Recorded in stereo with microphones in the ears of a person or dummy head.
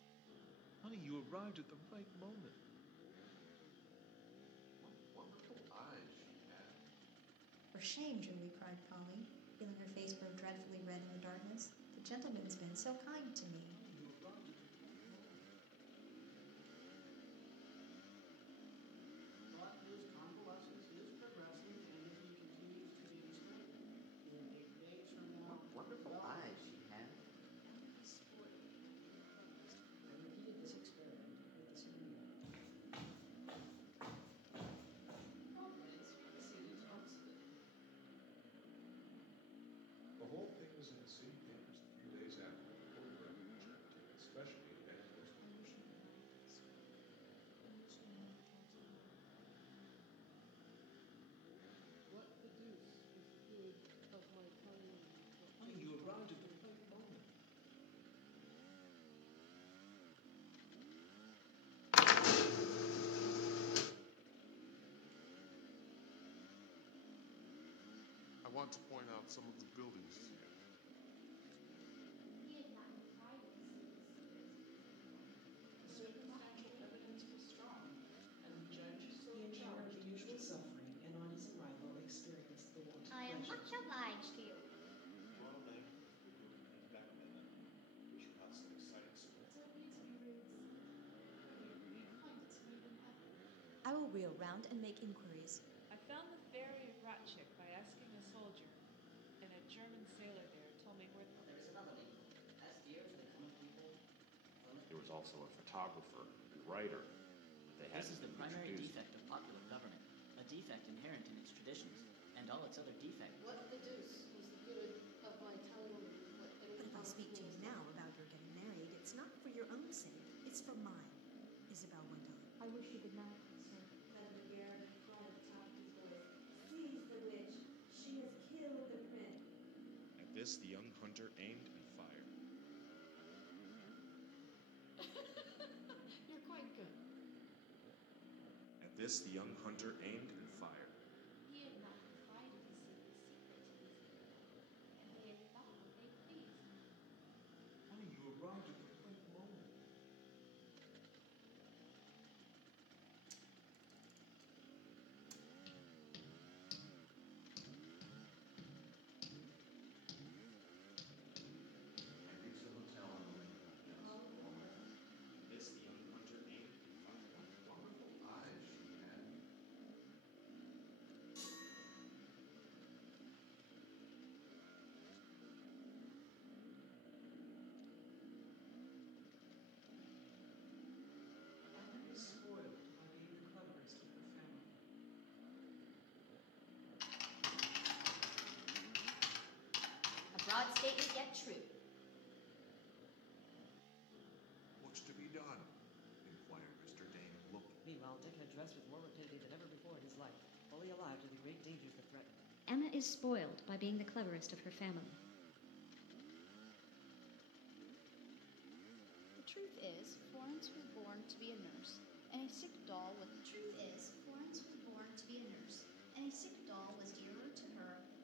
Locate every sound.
0.8 s a man speaking: centre (ahead or behind), 0.6 m
4.8 s a man speaking: 15° right (ahead or behind), 2.5 m
7.7 s a woman speaking: 80° right, 1.3 m
13.7 s a man speaking: 30° right (ahead or behind), 3 m
19.5 s a man speaking: 85° right, 2.5 m
25.4 s a man speaking: 15° right (ahead or behind), 1.7 m
27.6 s a woman speaking: 80° left, 1.9 m
30.1 s a man speaking: 85° right, 2.5 m
32.4 s footsteps: 15° right (ahead or behind), 5 m; by 35.3 s 35° right (ahead or behind), 4.5 m
35.5 s a woman speaking: 65° right (ahead or behind), 7 m
40.2 s a man speaking: 20° right (ahead or behind), 2.5 m
45.4 s a woman speaking: 80° left, 3 m
52.1 s a woman speaking: 45° right (ahead or behind), 1.2 m
55.6 s a man speaking: 40° left (ahead or behind), 3 m
61.9 s a drill: 70° left (ahead or behind), 0.7 m
68.4 s a man speaking: 60° left (ahead or behind), 0.7 m
72.4 s a woman speaking: 45° right (ahead or behind), 6.5 m
75.8 s a woman speaking: 30° right (ahead or behind), 6.5 m
79.3 s a woman speaking: 5° left (ahead or behind), 3.5 m
83.1 s a woman speaking: 5° right (ahead or behind), 1.9 m
85.3 s a man speaking: 50° left (ahead or behind), 2.5 m
89.5 s a woman speaking: 50° right (ahead or behind), 6.5 m
93.8 s a woman speaking: 70° right (ahead or behind), 0.7 m
95.9 s a woman speaking: 40° right (ahead or behind), 1.4 m
101.3 s a man speaking: 80° right, 3.5 m
104.9 s a man speaking: 20° right (ahead or behind), 1.4 m
107.9 s a man speaking: 70° right (ahead or behind), 1.1 m
113.4 s a woman speaking: 25° right (ahead or behind), 5 m
116.8 s a woman speaking: 70° right (ahead or behind), 1.0 m
122.6 s a woman speaking: 25° right (ahead or behind), 0.9 m
124.1 s a woman speaking: 85° right, 2.5 m
130.2 s a man speaking: 50° right (ahead or behind), 0.5 m
134.7 s a giggle: 30° left (ahead or behind), 1.2 m
138.8 s a man speaking: 70° right (ahead or behind), 1.2 m
141.5 s a woman speaking: 40° right (ahead or behind), 3 m
147.9 s a man speaking: 10° right (ahead or behind), 4 m
153.3 s a camera shutter: 50° right (ahead or behind), 0.8 m
155.7 s tapping: 65° left (ahead or behind), 2.5 m
162.2 s a man speaking: 25° right (ahead or behind), 2.5 m
163.8 s a woman speaking: 65° right (ahead or behind), 5 m
165.3 s a man speaking: 50° left (ahead or behind), 3.5 m
167.3 s a man speaking: 70° right (ahead or behind), 6 m
171.3 s a chime: 20° left (ahead or behind), 1.6 m
181.7 s a woman speaking: 20° right (ahead or behind), 7 m
187.0 s typing on a keyboard: 55° left (ahead or behind), 1.8 m
190.3 s a woman speaking: 10° left (ahead or behind), 2 m
194.8 s a man speaking: 50° left (ahead or behind), 1.2 m
197.8 s a man speaking: 35° left (ahead or behind), 1.0 m
202.7 s a woman speaking: 45° left (ahead or behind), 0.5 m
209.4 s a woman speaking: 25° left (ahead or behind), 0.7 m
213.4 s a woman speaking: 80° right, 3 m